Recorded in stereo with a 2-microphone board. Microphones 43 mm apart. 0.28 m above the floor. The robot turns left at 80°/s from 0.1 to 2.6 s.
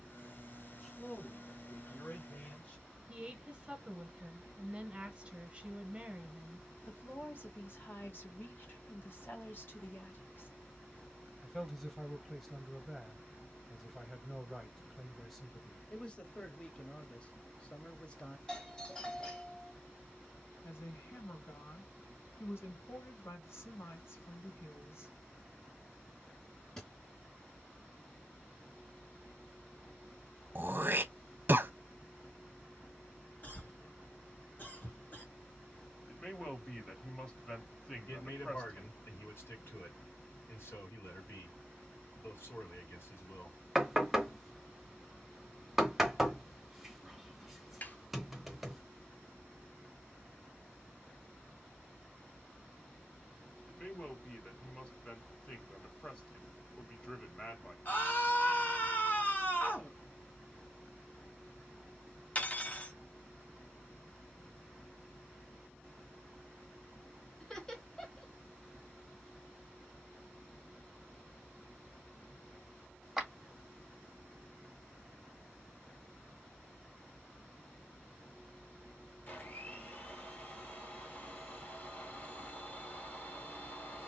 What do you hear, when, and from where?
0.8 s a man speaking: 175° right, 1.4 m; by 2.9 s 40° left, 1.4 m
3.1 s a woman speaking: 25° right (ahead or behind), 1.1 m
6.8 s a woman speaking: 45° left (ahead or behind), 2 m
11.4 s a man speaking: centre (ahead or behind), 1.2 m
15.9 s a man speaking: 20° left (ahead or behind), 0.9 m
18.5 s a doorbell: 15° left (ahead or behind), 1.9 m
20.6 s a woman speaking: 65° left (ahead or behind), 2.5 m
26.8 s a thud: 15° left (ahead or behind), 1.7 m
30.6 s throat clearing: 50° right (ahead or behind), 0.7 m
33.4 s a cough: 35° left (ahead or behind), 1.4 m
36.1 s a man speaking: 20° left (ahead or behind), 1.5 m
38.1 s a man speaking: 50° left (ahead or behind), 2 m
43.8 s knocking: 5° right (ahead or behind), 0.8 m
47.8 s a snare drum: 40° left (ahead or behind), 0.7 m
53.6 s a man speaking: 20° left (ahead or behind), 1.6 m
57.9 s a scream: 40° left (ahead or behind), 1.6 m
62.4 s cutlery clinking: 30° left (ahead or behind), 0.8 m
67.4 s laughter: 10° left (ahead or behind), 1.6 m
73.2 s a clap: 5° right (ahead or behind), 1.4 m
79.3 s a blender: 40° left (ahead or behind), 1.5 m